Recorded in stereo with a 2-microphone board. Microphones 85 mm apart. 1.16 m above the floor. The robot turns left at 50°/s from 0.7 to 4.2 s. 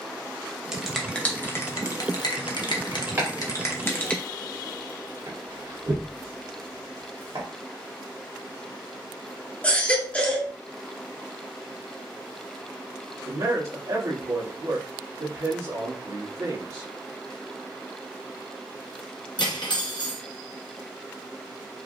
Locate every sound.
0.7 s a finger snap: 10° right (ahead or behind), 0.8 m; by 4.2 s 15° left (ahead or behind), 0.8 m
3.2 s chopping: 25° right (ahead or behind), 1.9 m; by 7.5 s 70° right (ahead or behind), 1.9 m
9.6 s a baby crying: 15° left (ahead or behind), 0.8 m
13.2 s a man speaking: 80° right, 1.9 m
19.4 s cutlery clinking: 60° left (ahead or behind), 0.7 m